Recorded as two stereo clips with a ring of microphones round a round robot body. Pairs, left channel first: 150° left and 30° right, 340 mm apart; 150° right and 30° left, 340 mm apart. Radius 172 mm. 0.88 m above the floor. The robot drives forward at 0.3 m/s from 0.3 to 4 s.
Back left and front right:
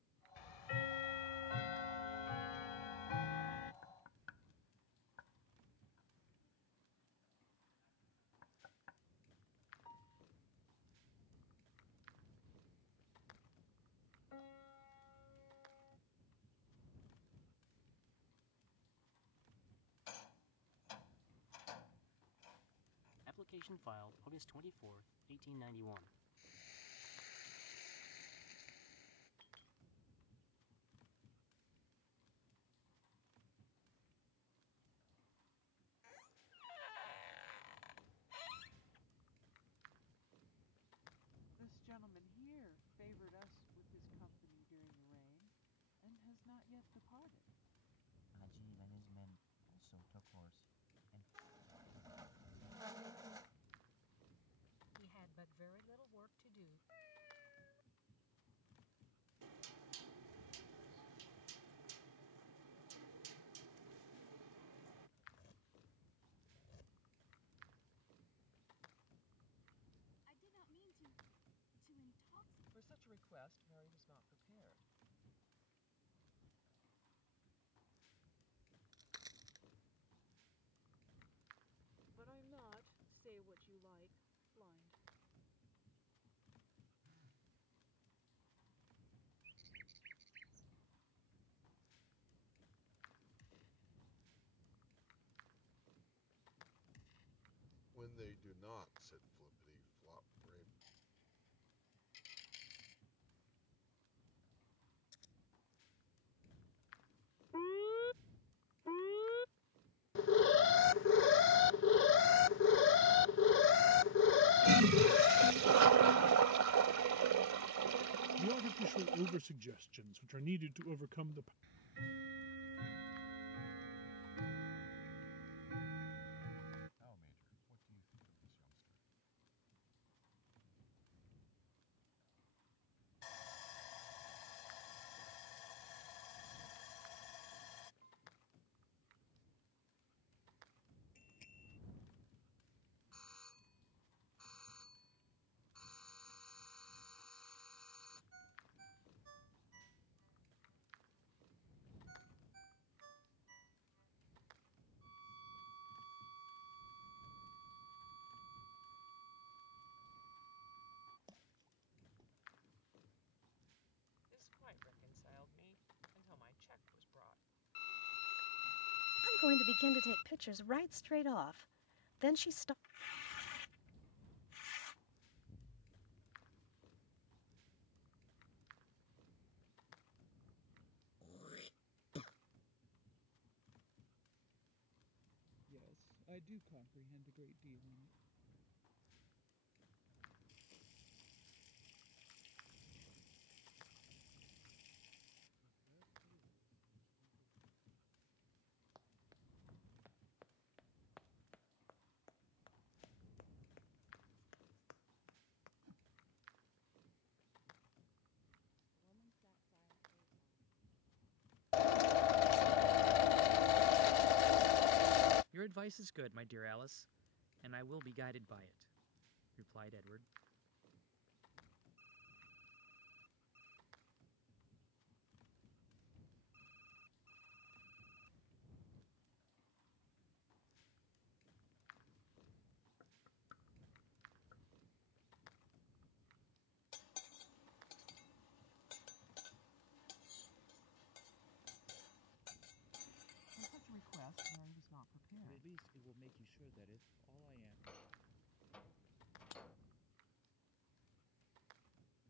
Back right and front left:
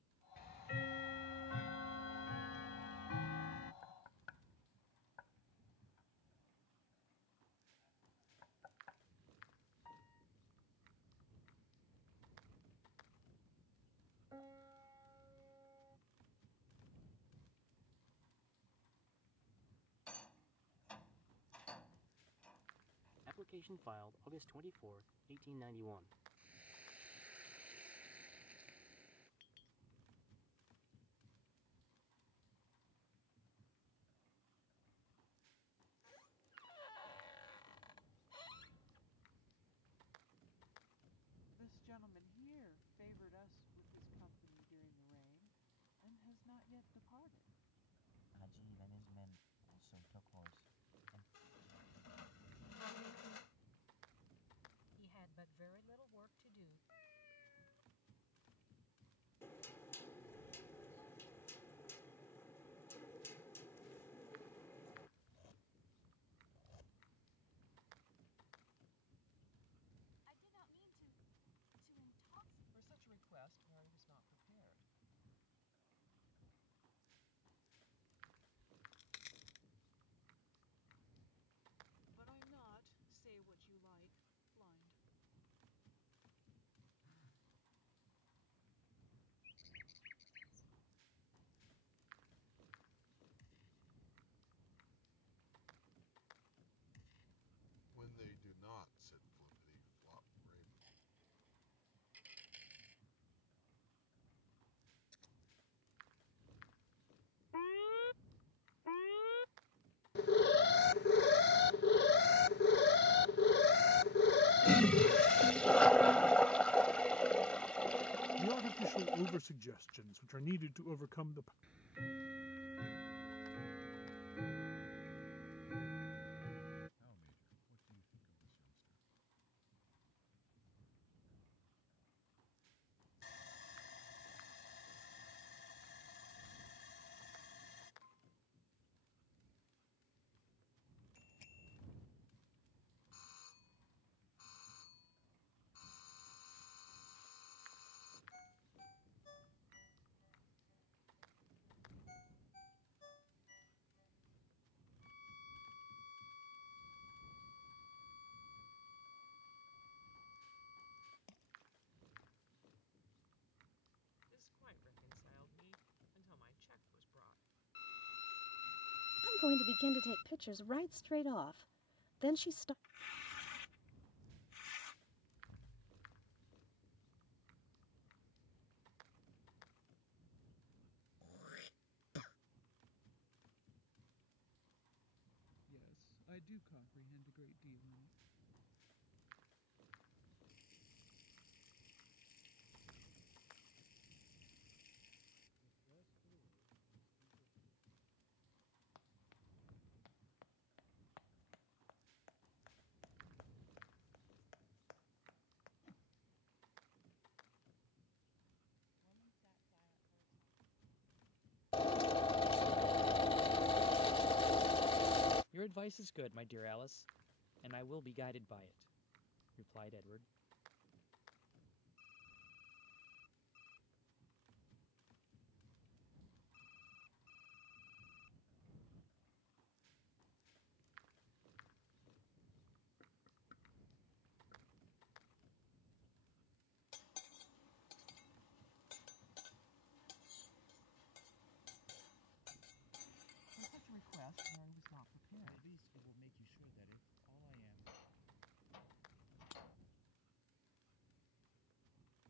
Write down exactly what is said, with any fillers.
Application filed August twenty-fourth, eighteen ninety-one. This gentleman here favored us with his company during the rain, and has not yet departed. Ajib and his men also took horse, and he had but very little work to do. I did not mean to, to intoxicate. For such a request, Mary was not prepared. But I'm not, say what you like, blind. When they do not, said Flippity Flop gravely. The artificial oversuggestions which are needed to overcome the Now, Major, what do you think of this youngster? This quite reconciled me until my check was brought. I'm going to begin to take pictures right straight off. Then she stopped. Yes, I do comprehend a great deal in it. The best photo I think of this. Woman sat silent for a time. Your advice is good, my dear Alice, and I will be guided by it, replied Edward. For such a request, Mary was not prepared. At least it will make you sure that if all I am...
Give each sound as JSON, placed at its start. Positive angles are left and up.
{"t": 0.4, "sound": "ticking", "azimuth_deg": 145}
{"t": 3.8, "sound": "knocking", "azimuth_deg": -160}
{"t": 9.8, "sound": "a piano", "azimuth_deg": -130}
{"t": 14.3, "sound": "a piano", "azimuth_deg": 110}
{"t": 20.1, "sound": "a rattle", "azimuth_deg": 125}
{"t": 23.3, "sound": "a man speaking", "azimuth_deg": 115}
{"t": 26.4, "sound": "frying", "azimuth_deg": 115}
{"t": 29.4, "sound": "a clink", "azimuth_deg": -125}
{"t": 36.0, "sound": "a squeak", "azimuth_deg": 130}
{"t": 41.6, "sound": "a woman speaking", "azimuth_deg": -175}
{"t": 48.3, "sound": "a man speaking", "azimuth_deg": -170}
{"t": 51.3, "sound": "a squeak", "azimuth_deg": -110}
{"t": 55.0, "sound": "a woman speaking", "azimuth_deg": -175}
{"t": 56.9, "sound": "a cat meowing", "azimuth_deg": 170}
{"t": 59.4, "sound": "knocking", "azimuth_deg": -65}
{"t": 65.2, "sound": "a zipper", "azimuth_deg": -150}
{"t": 70.3, "sound": "a woman speaking", "azimuth_deg": -140}
{"t": 72.7, "sound": "a woman speaking", "azimuth_deg": -125}
{"t": 78.6, "sound": "a crack", "azimuth_deg": -110}
{"t": 82.1, "sound": "a woman speaking", "azimuth_deg": -115}
{"t": 87.0, "sound": "a phone buzzing", "azimuth_deg": -90}
{"t": 89.4, "sound": "a bird", "azimuth_deg": -90}
{"t": 93.4, "sound": "a gunshot", "azimuth_deg": 180}
{"t": 97.9, "sound": "a man speaking", "azimuth_deg": -120}
{"t": 100.8, "sound": "a dropped coin", "azimuth_deg": 115}
{"t": 105.1, "sound": "scissors", "azimuth_deg": 125}
{"t": 107.5, "sound": "an alarm", "azimuth_deg": -130}
{"t": 110.2, "sound": "an alarm", "azimuth_deg": 175}
{"t": 114.6, "sound": "a toilet flushing", "azimuth_deg": -65}
{"t": 118.4, "sound": "a man speaking", "azimuth_deg": -75}
{"t": 121.6, "sound": "ticking", "azimuth_deg": -55}
{"t": 127.0, "sound": "a man speaking", "azimuth_deg": 155}
{"t": 133.2, "sound": "sawing", "azimuth_deg": 150}
{"t": 138.0, "sound": "a piano", "azimuth_deg": -95}
{"t": 141.2, "sound": "a bicycle bell", "azimuth_deg": -140}
{"t": 143.1, "sound": "a doorbell", "azimuth_deg": -120}
{"t": 148.3, "sound": "a ringtone", "azimuth_deg": -80}
{"t": 155.0, "sound": "a violin", "azimuth_deg": -80}
{"t": 161.3, "sound": "a splash", "azimuth_deg": -110}
{"t": 164.3, "sound": "a woman speaking", "azimuth_deg": 160}
{"t": 167.8, "sound": "a violin", "azimuth_deg": 155}
{"t": 169.2, "sound": "a woman speaking", "azimuth_deg": 135}
{"t": 172.8, "sound": "tearing paper", "azimuth_deg": 175}
{"t": 175.4, "sound": "an explosion", "azimuth_deg": -135}
{"t": 181.2, "sound": "throat clearing", "azimuth_deg": -135}
{"t": 185.7, "sound": "a woman speaking", "azimuth_deg": -100}
{"t": 190.5, "sound": "a running tap", "azimuth_deg": 145}
{"t": 195.6, "sound": "a man speaking", "azimuth_deg": -85}
{"t": 198.9, "sound": "running footsteps", "azimuth_deg": -110}
{"t": 205.8, "sound": "a whoosh", "azimuth_deg": -80}
{"t": 208.9, "sound": "a woman speaking", "azimuth_deg": -130}
{"t": 211.7, "sound": "a drill", "azimuth_deg": 135}
{"t": 215.5, "sound": "a man speaking", "azimuth_deg": -80}
{"t": 222.0, "sound": "typing on a keyboard", "azimuth_deg": -115}
{"t": 233.0, "sound": "knocking", "azimuth_deg": 145}
{"t": 236.9, "sound": "cutlery clinking", "azimuth_deg": 180}
{"t": 243.6, "sound": "a woman speaking", "azimuth_deg": -175}
{"t": 245.4, "sound": "a man speaking", "azimuth_deg": -120}
{"t": 247.9, "sound": "a rattle", "azimuth_deg": -125}
{"t": 249.5, "sound": "breaking glass", "azimuth_deg": 170}